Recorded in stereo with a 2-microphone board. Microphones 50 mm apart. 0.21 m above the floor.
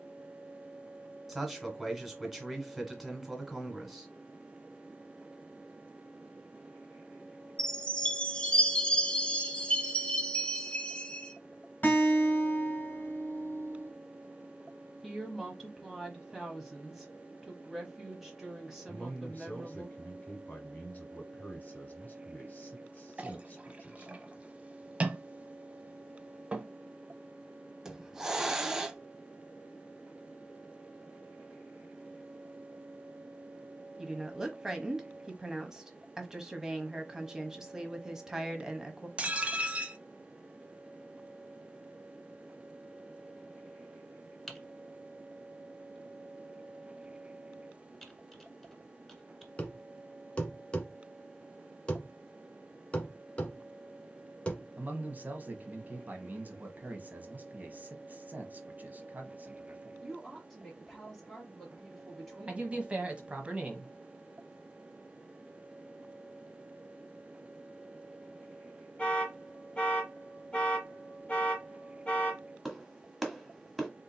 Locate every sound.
1.3 s a man speaking: 5° right (ahead or behind), 2.0 m
7.6 s a chime: 20° left (ahead or behind), 1.1 m
11.8 s a guitar: 35° left (ahead or behind), 2 m
15.0 s a woman speaking: 5° right (ahead or behind), 1.0 m
18.9 s a man speaking: 25° left (ahead or behind), 1.2 m
23.2 s a clink: 30° right (ahead or behind), 0.7 m
27.9 s a hiss: 15° right (ahead or behind), 0.7 m
34.0 s a woman speaking: 10° right (ahead or behind), 1.0 m
39.2 s dishes clattering: 30° right (ahead or behind), 0.7 m
44.5 s typing on a keyboard: 5° left (ahead or behind), 1.4 m
49.6 s a thud: 25° left (ahead or behind), 1.2 m
54.8 s a man speaking: 40° right (ahead or behind), 1.3 m
60.0 s a woman speaking: centre (ahead or behind), 2.5 m
62.5 s a man speaking: 25° right (ahead or behind), 1.2 m
69.0 s an alarm: 20° left (ahead or behind), 1.3 m
72.7 s a clap: centre (ahead or behind), 1.8 m